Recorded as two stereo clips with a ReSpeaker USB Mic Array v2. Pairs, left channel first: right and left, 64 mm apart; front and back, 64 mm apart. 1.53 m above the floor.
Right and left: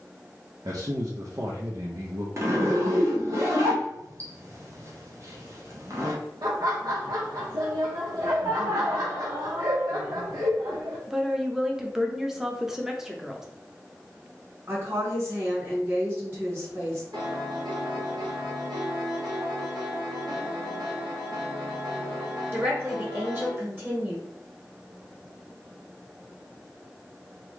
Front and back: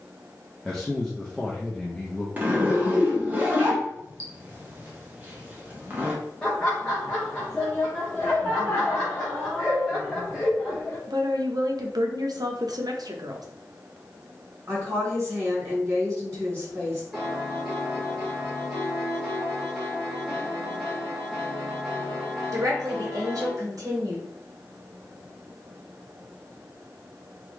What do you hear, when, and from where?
0.7 s a man speaking: 80° left, 0.6 m
2.4 s a zipper: 120° left, 0.8 m
6.4 s laughter: 80° left, 0.6 m
11.1 s a woman speaking: 175° left, 0.6 m
14.7 s a woman speaking: 140° left, 1.9 m
17.1 s a piano: 100° left, 2.0 m
22.5 s a woman speaking: 145° left, 1.1 m